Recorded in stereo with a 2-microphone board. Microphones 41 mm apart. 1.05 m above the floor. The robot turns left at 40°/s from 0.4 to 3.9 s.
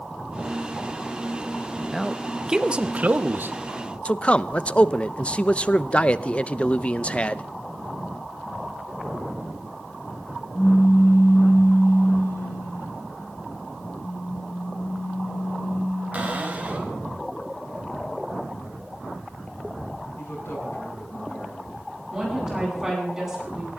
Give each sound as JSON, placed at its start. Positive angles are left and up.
{"t": 1.9, "sound": "a man speaking", "azimuth_deg": 5, "distance_m": 0.8}
{"t": 4.0, "sound": "a man speaking", "side_deg": 30, "distance_m": 0.5}
{"t": 10.6, "sound": "a pop", "side_deg": 65, "distance_m": 4.5}
{"t": 16.1, "sound": "a cupboard door", "side_deg": -35, "distance_m": 2.5}
{"t": 20.2, "sound": "a man speaking", "side_deg": 80, "distance_m": 8.5}
{"t": 22.1, "sound": "a woman speaking", "side_deg": -10, "distance_m": 10.0}